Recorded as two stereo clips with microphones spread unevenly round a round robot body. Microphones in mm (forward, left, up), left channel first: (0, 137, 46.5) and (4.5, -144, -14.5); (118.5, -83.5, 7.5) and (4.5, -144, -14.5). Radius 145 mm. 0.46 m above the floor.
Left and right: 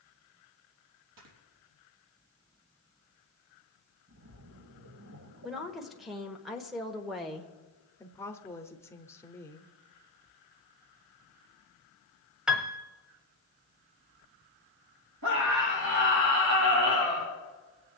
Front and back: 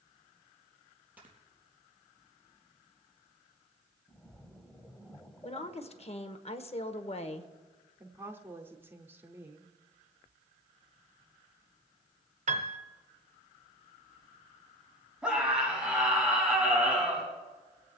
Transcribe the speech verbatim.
When August came, I sailed away. Impossible as it seems to me.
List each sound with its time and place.
1.2 s snoring: 75° right, 4 m
4.1 s a splash: 50° right, 1.4 m
5.4 s a woman speaking: 10° right, 1.2 m
8.0 s a woman speaking: 170° right, 0.8 m
12.5 s a piano: 170° right, 0.7 m
15.2 s a scream: 70° right, 4 m